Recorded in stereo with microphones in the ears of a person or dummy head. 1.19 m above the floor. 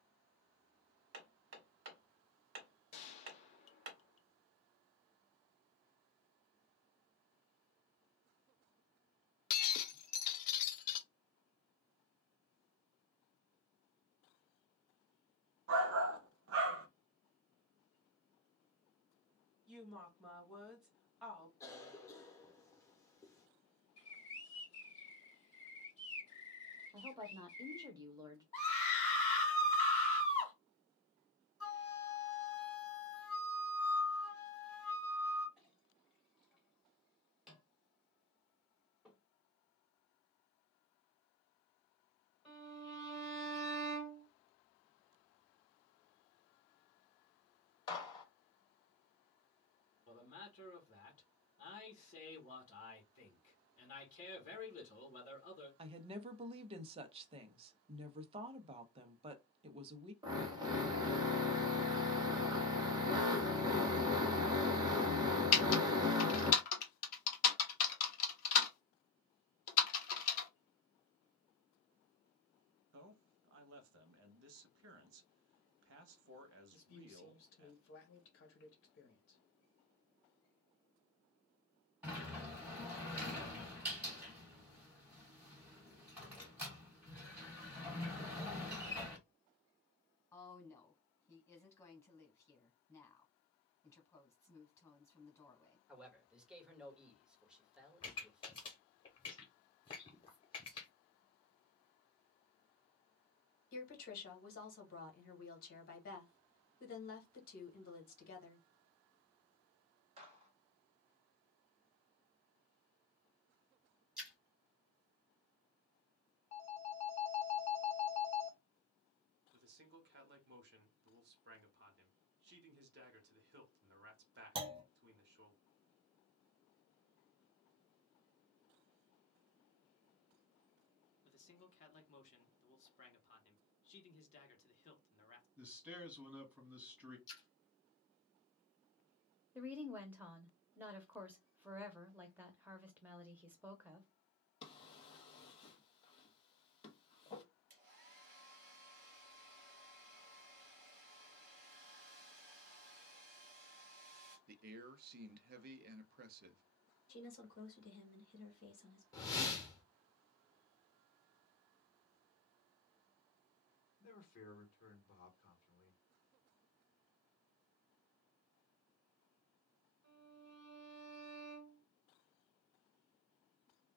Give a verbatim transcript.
You mark my words, I'll... I hope I've not injured you, Lord. For the matter of that, I say what I think, and I care very little whether other... I had never believed in such things, never thought about them, but it was a weakness. So, I left them, and this appearance passed for as this view real... seems to me flatly to contradict experience. Oh no, he isn't going to live here now, interposed smooth tones from the doorway. However, this gave her no ease, for she fell into a fit. Dear Patricia was also brought in her wheelchair by Beth, who then left the two invalids together. Single cat-like motion, the wolf sprang upon him, sheathing his dagger to the hilt in the rat's back between the shoulders. With a single cat-like motion, the wolf sprang upon him, sheathing his dagger to the hilt in the rat's... The stairs went up from the street. The reading went on, not of course forever, like that harvest melody he spoke of. The air seemed heavy and oppressive. She nestled closer to him and hid her face on his back. Never fear, returned Bob confidently.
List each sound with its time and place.
1.1 s hammering: 60° right (ahead or behind), 1.0 m
2.9 s a gunshot: 35° left (ahead or behind), 0.7 m
9.5 s breaking glass: 45° left (ahead or behind), 0.5 m
15.7 s a shout: 70° right (ahead or behind), 0.6 m
19.7 s a woman speaking: 5° right (ahead or behind), 1.5 m
21.6 s a cough: 20° left (ahead or behind), 0.7 m
24.0 s a bird: 35° left (ahead or behind), 1.4 m
26.9 s a woman speaking: 15° right (ahead or behind), 0.6 m
28.5 s a scream: 15° left (ahead or behind), 0.7 m
31.6 s a flute: 5° right (ahead or behind), 1.6 m
35.6 s a clink: 5° right (ahead or behind), 1.2 m
42.5 s a violin: 5° right (ahead or behind), 1.6 m
47.9 s a gunshot: 20° left (ahead or behind), 1.2 m
50.1 s a man speaking: 40° left (ahead or behind), 1.1 m
55.8 s a woman speaking: 35° right (ahead or behind), 0.6 m
60.2 s a drill: 25° right (ahead or behind), 0.8 m
65.5 s typing on a keyboard: 45° left (ahead or behind), 1.1 m
72.9 s a man speaking: 70° right (ahead or behind), 0.8 m
76.7 s a man speaking: 55° left (ahead or behind), 1.0 m
82.0 s a sliding door: 10° right (ahead or behind), 1.5 m
90.3 s a woman speaking: 20° left (ahead or behind), 0.9 m
95.9 s a man speaking: 5° right (ahead or behind), 1.3 m
98.0 s a pop: 30° left (ahead or behind), 0.8 m
103.7 s a woman speaking: 50° left (ahead or behind), 1.4 m
110.2 s a gunshot: 35° right (ahead or behind), 0.9 m
114.2 s a splash: 5° right (ahead or behind), 1.5 m
116.5 s a phone ringing: 40° left (ahead or behind), 0.6 m
119.5 s a man speaking: 50° right (ahead or behind), 0.9 m
124.5 s a clunk: 25° right (ahead or behind), 0.7 m
131.2 s a man speaking: 35° left (ahead or behind), 1.0 m
135.6 s a man speaking: 10° right (ahead or behind), 1.6 m
137.3 s a splash: 25° left (ahead or behind), 1.1 m
139.6 s a woman speaking: 5° right (ahead or behind), 0.6 m
144.6 s a drawer: 25° left (ahead or behind), 0.7 m
147.7 s a hair dryer: 50° right (ahead or behind), 1.5 m
154.5 s a man speaking: 55° right (ahead or behind), 0.5 m
157.1 s a woman speaking: 50° left (ahead or behind), 1.0 m
159.1 s a whoosh: 25° left (ahead or behind), 0.6 m
164.0 s a man speaking: 45° left (ahead or behind), 1.1 m
170.0 s a violin: 55° right (ahead or behind), 1.1 m